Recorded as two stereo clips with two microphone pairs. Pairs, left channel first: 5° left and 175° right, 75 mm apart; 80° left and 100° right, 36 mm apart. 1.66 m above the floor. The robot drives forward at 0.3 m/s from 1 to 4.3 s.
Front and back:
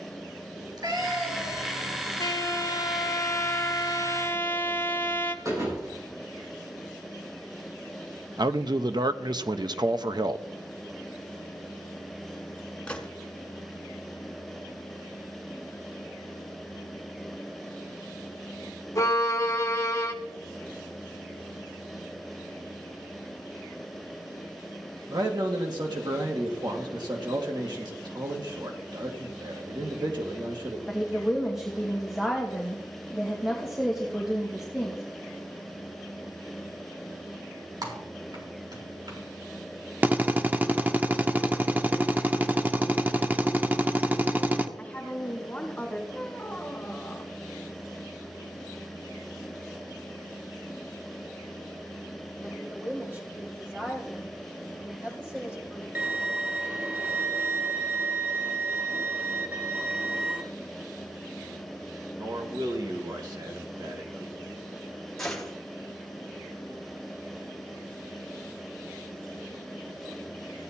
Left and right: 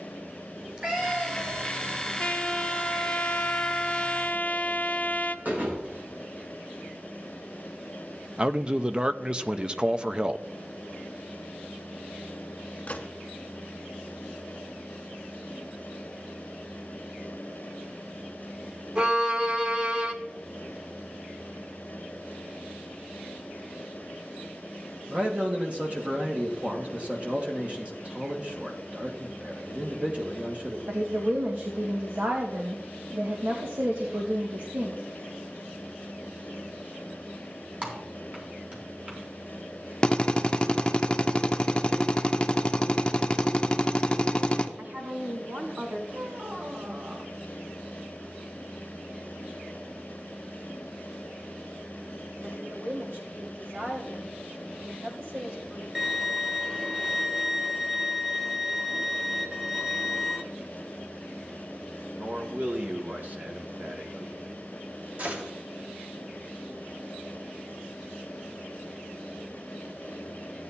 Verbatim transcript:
Out into the darkness went his call for help. I have known them in such a variety of forms, with such alternations of tall and short, dark and fair, that individually I should have... But if the women should even desire them, they have no facility for doing these things. I have only one other... But if the women should even desire them, no facility for doing things. Nor will you, I said emphatically.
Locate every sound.
0.6 s a cat meowing: 165° right, 4.5 m
2.2 s a trumpet: 20° left, 1.2 m; by 5.3 s 40° left, 0.7 m
5.5 s a thud: 135° right, 6 m
8.4 s a man speaking: 165° right, 0.8 m
12.9 s a gunshot: 70° left, 1.6 m
18.9 s a violin: 45° right, 1.5 m
25.1 s a man speaking: 160° right, 1.7 m
30.9 s a woman speaking: 90° right, 2 m
37.8 s typing on a keyboard: 160° right, 4 m
40.0 s a drill: 135° left, 0.9 m
44.8 s a woman speaking: 70° right, 3.5 m
46.1 s a squeak: 75° right, 1.4 m
52.4 s a woman speaking: 115° right, 4 m
56.0 s a violin: 160° right, 1.3 m
62.2 s a man speaking: 145° right, 2 m
65.2 s a gunshot: 80° right, 2.5 m